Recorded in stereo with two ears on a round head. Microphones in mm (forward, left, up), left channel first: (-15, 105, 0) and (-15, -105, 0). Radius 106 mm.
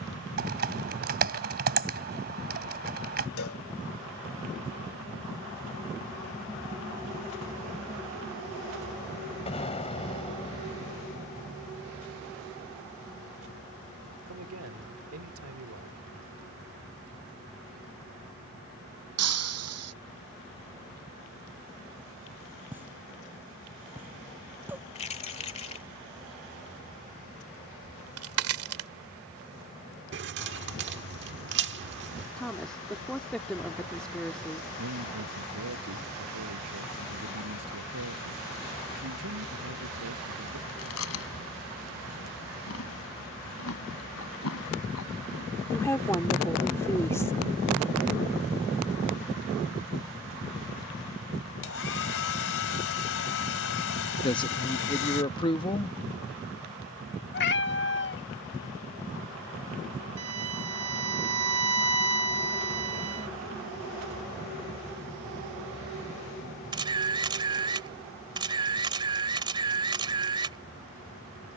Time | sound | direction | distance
0.4 | typing on a keyboard | 50° right (ahead or behind) | ?
3.4 | a cowbell | 70° left (ahead or behind) | ?
9.5 | an explosion | 30° left (ahead or behind) | ?
14.2 | a man speaking | 75° right (ahead or behind) | ?
19.2 | breaking glass | 75° right (ahead or behind) | ?
22.7 | a pop | 10° right (ahead or behind) | ?
24.9 | keys jangling | 30° left (ahead or behind) | ?
27.8 | a crack | 70° right (ahead or behind) | ?
30.1 | keys jangling | 55° right (ahead or behind) | ?
32.4 | a woman speaking | 5° left (ahead or behind) | ?
34.8 | a man speaking | 75° right (ahead or behind) | ?
40.7 | chewing | 80° left | ?
45.7 | a woman speaking | 15° left (ahead or behind) | ?
51.6 | a hair dryer | 70° left (ahead or behind) | ?
54.2 | a man speaking | 20° left (ahead or behind) | ?
57.3 | a cat meowing | 50° left (ahead or behind) | ?
60.2 | a violin | 85° right | ?
66.7 | a camera shutter | 20° right (ahead or behind) | ?